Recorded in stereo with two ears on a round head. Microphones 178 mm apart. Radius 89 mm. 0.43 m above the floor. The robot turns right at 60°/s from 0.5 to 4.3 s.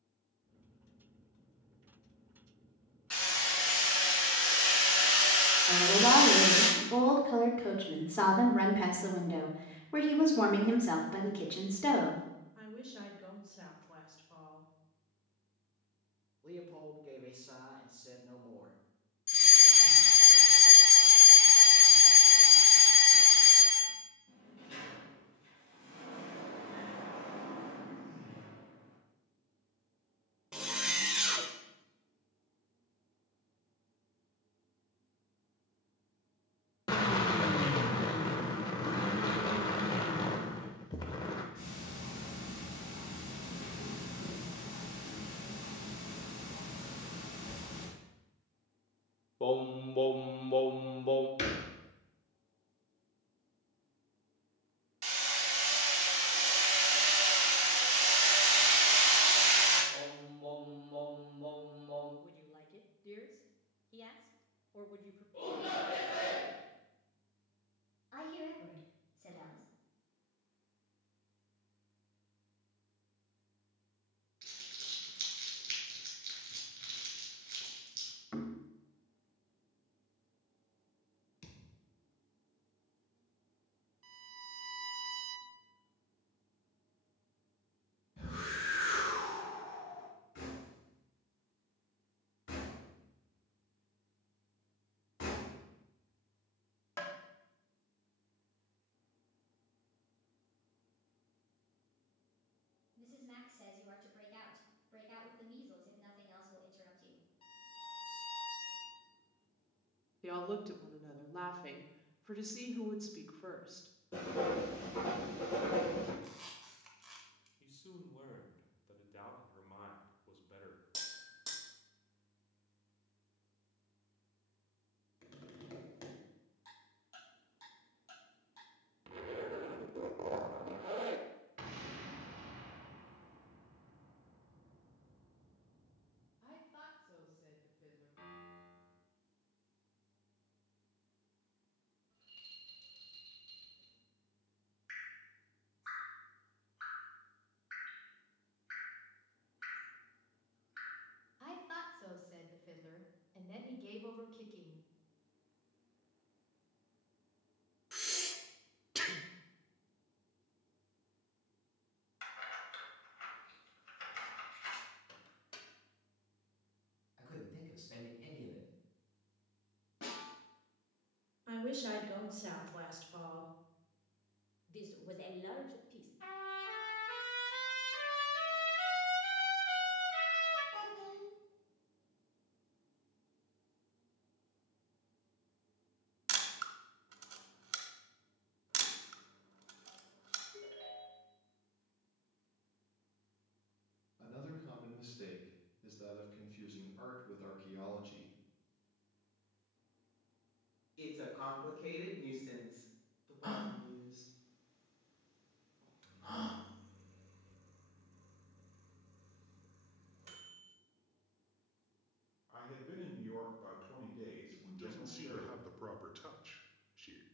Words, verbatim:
A little while later, the gold-colored coachman saw them run past the window, where he was warming himself by the kitchen stove. I wish I'd gone south last fall. Leopold gave a sigh and said no more. Boom, boom, boom, boom. Boom, boom, boom, boom, boom. Would you like it, dearest? He asked. Or would you prefer... I hear Edward, said Alice. Missus Max says you are to break out. Break out with the measles if nothing else will interrupt you. They all looked at one another, laughing, for to see who would speak first. He soon learned that a doubt in her mind was better. I thought so, said the fiddler. I thought so, said the fiddler, and then he gave over kicking. I couldn't think of spending any of it. I wish I'd gone south last fall. This was a large piece. Another common mistake is that of confusing art with archaeology. It's a complicated nuisance, the one mused. I had been in New York about twenty days when He doesn't General seem Terry... to have the proper touch, she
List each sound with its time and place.
3.1 s hammering: 5° left, 3 m; by 6.7 s 75° left, 3 m
5.7 s a woman speaking: 10° left (ahead or behind), 1.4 m
12.6 s a woman speaking: 5° right (ahead or behind), 1.8 m
16.4 s a man speaking: 10° right (ahead or behind), 1.0 m
19.3 s a fire alarm: 55° left (ahead or behind), 3.5 m
24.3 s a sliding door: 35° left (ahead or behind), 3.5 m
30.5 s a zipper: 5° right (ahead or behind), 0.6 m
36.9 s a drill: 20° left (ahead or behind), 0.7 m
41.5 s ticking: 75° left (ahead or behind), 4 m
49.4 s singing: 35° left (ahead or behind), 0.6 m
51.4 s a thud: 35° left (ahead or behind), 1.3 m
55.0 s hammering: 35° right (ahead or behind), 1.7 m
59.9 s singing: 15° right (ahead or behind), 3 m
62.2 s a woman speaking: 20° left (ahead or behind), 0.8 m
65.3 s a shout: 40° left (ahead or behind), 1.4 m
68.1 s a woman speaking: 45° left (ahead or behind), 2 m
74.4 s crumpling: 50° right (ahead or behind), 2.5 m
78.3 s knocking: 10° left (ahead or behind), 1.5 m
81.4 s a thud: 50° left (ahead or behind), 1.7 m
84.0 s a violin: 70° right (ahead or behind), 0.6 m
88.2 s a whoosh: 30° left (ahead or behind), 2.5 m
90.3 s knocking: 65° left (ahead or behind), 1.9 m
97.0 s tapping: 15° left (ahead or behind), 1.3 m
103.0 s a woman speaking: centre (ahead or behind), 3 m
107.4 s a violin: 30° left (ahead or behind), 1.0 m
110.2 s a woman speaking: centre (ahead or behind), 1.0 m
114.1 s writing: 10° left (ahead or behind), 2.5 m
116.2 s a squeak: centre (ahead or behind), 1.1 m
117.6 s a man speaking: 35° left (ahead or behind), 1.2 m
120.9 s a bell: centre (ahead or behind), 4 m
125.2 s tapping: 20° left (ahead or behind), 1.6 m
126.7 s ticking: 15° left (ahead or behind), 3.5 m
129.1 s a zipper: 30° right (ahead or behind), 0.6 m
131.6 s an explosion: 40° right (ahead or behind), 1.7 m
136.4 s a woman speaking: 25° left (ahead or behind), 1.8 m
138.2 s a piano: 65° left (ahead or behind), 3 m
142.1 s a rattle: 20° right (ahead or behind), 1.5 m
144.9 s dripping: centre (ahead or behind), 3 m
151.4 s a woman speaking: 5° left (ahead or behind), 2 m
157.9 s breathing: centre (ahead or behind), 0.7 m
162.2 s keys jangling: 65° left (ahead or behind), 1.6 m
165.1 s a microwave: 25° left (ahead or behind), 0.9 m
167.2 s a man speaking: 45° left (ahead or behind), 3 m
170.0 s a snare drum: 60° left (ahead or behind), 2 m
171.5 s a woman speaking: 40° right (ahead or behind), 1.6 m
174.7 s a woman speaking: 40° left (ahead or behind), 1.3 m
176.2 s a trumpet: 40° left (ahead or behind), 4.5 m
180.7 s a child speaking: 50° left (ahead or behind), 2 m
186.3 s a camera shutter: 80° right, 0.8 m
190.5 s a ringtone: 15° right (ahead or behind), 3 m
194.2 s a man speaking: 25° left (ahead or behind), 4 m
201.0 s a woman speaking: 70° left (ahead or behind), 3.5 m
203.4 s a gasp: 25° left (ahead or behind), 1.6 m
205.8 s a microwave: 35° right (ahead or behind), 0.9 m
212.5 s a man speaking: 25° left (ahead or behind), 1.6 m
214.5 s a man speaking: 5° right (ahead or behind), 0.9 m